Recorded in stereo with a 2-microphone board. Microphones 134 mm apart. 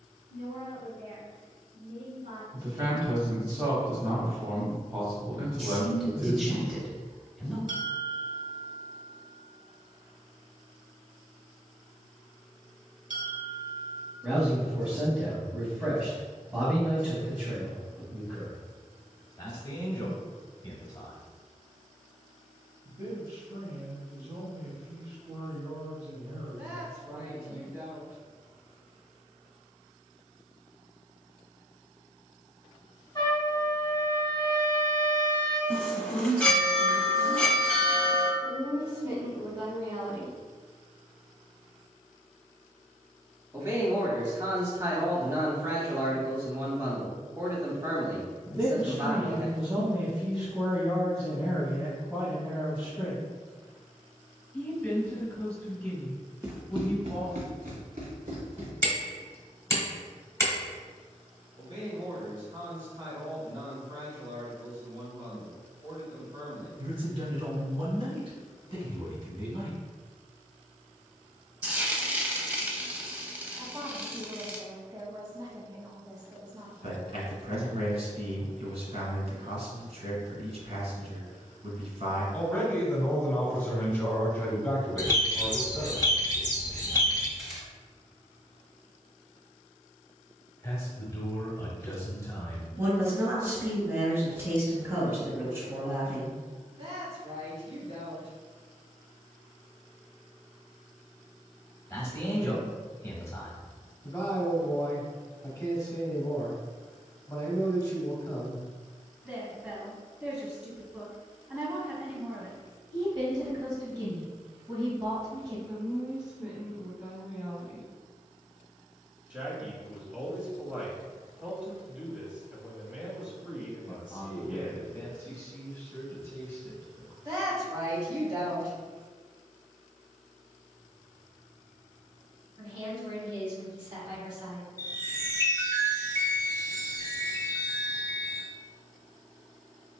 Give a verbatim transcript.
The phantasm itself does not form a possible It intellect. seemed It is... dejected. Hmm? Rousing before sundown, refreshed, Bobby and I took the trail with Mooker. That's the angel, Keenan sighed. The big strand is only a few square yards in area. That's right, you don't. Literally smitten with unreality. Obeying orders, Hans tied all the non-fragile articles in one bundle, corded them firmly. The big strand had... is only a few square yards in area and quite a narrow strip. He'd been to the coast of Guinea. Would he fall? Obeying orders, Hans tied all the non-fragile articles in one bundle, corded them firmly. Nerds have done it all in one night. They can do anything they like. I promise you later there was nothing in all this that was not here. But at the present rate of speed, it was found that the cost of the trip for each passenger would be five. Already the Northern officer in charge had evacuated the farthest settlement. Past the door a dozen times. One must not speed matters of taste and color, said Roach before laughing. That's right, you don't. That's the angel, Keenan sighed. Goodbye, old boy. I can't say any more, but I know that you will come. There, fellow. There's your stupid book, and I won't have any more of it. He'd been to the coast of Guinea, where he fought and kicked. Literally smitten with unreality. Jackie, who was always polite, helped him to do this, and when the man was freed and on the sea again, the fancy sea served to taste it. That's right, you don't. Her hands were in his when he sat by her side.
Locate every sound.
0.3 s a woman speaking: 60° right (ahead or behind), 2.0 m
2.5 s a man speaking: 25° right (ahead or behind), 1.3 m
5.5 s a man speaking: centre (ahead or behind), 1.1 m
7.7 s a bell: 70° right (ahead or behind), 0.6 m
14.2 s a man speaking: 15° right (ahead or behind), 1.3 m
19.4 s a man speaking: 30° left (ahead or behind), 1.1 m
22.9 s a man speaking: 35° right (ahead or behind), 1.6 m
26.6 s a woman speaking: 20° right (ahead or behind), 1.6 m
33.1 s a trumpet: 30° left (ahead or behind), 1.6 m
35.7 s a chime: 10° left (ahead or behind), 0.8 m
38.4 s a woman speaking: 35° right (ahead or behind), 1.5 m
43.5 s a man speaking: 20° right (ahead or behind), 1.1 m
48.5 s a man speaking: 30° right (ahead or behind), 1.8 m
54.5 s a woman speaking: 15° left (ahead or behind), 1.7 m
56.4 s running footsteps: 20° right (ahead or behind), 1.1 m; by 58.7 s 80° right, 2.5 m
58.8 s hammering: 20° left (ahead or behind), 1.2 m
61.6 s a man speaking: 40° right (ahead or behind), 2.0 m
66.8 s a man speaking: 45° right (ahead or behind), 1.6 m
71.6 s frying: 15° right (ahead or behind), 0.6 m
73.6 s a woman speaking: 30° right (ahead or behind), 1.3 m
76.8 s a man speaking: 55° right (ahead or behind), 1.9 m
82.3 s a man speaking: 15° left (ahead or behind), 1.0 m
85.0 s a bird: 30° left (ahead or behind), 0.5 m
87.4 s a camera shutter: 5° right (ahead or behind), 1.4 m
90.6 s a man speaking: 25° left (ahead or behind), 1.3 m
92.8 s a woman speaking: 20° right (ahead or behind), 1.7 m
96.8 s a woman speaking: 50° right (ahead or behind), 1.9 m
101.9 s a man speaking: 20° left (ahead or behind), 1.1 m
104.0 s a man speaking: 25° left (ahead or behind), 1.0 m
109.2 s a woman speaking: 15° right (ahead or behind), 1.6 m
112.9 s a woman speaking: 30° right (ahead or behind), 1.3 m
115.7 s a woman speaking: 10° right (ahead or behind), 1.3 m
119.3 s a man speaking: 10° right (ahead or behind), 1.1 m
123.9 s a man speaking: 20° left (ahead or behind), 1.6 m
127.2 s a woman speaking: 35° right (ahead or behind), 1.2 m
132.6 s a woman speaking: 35° right (ahead or behind), 1.8 m
134.8 s a chime: 20° left (ahead or behind), 1.4 m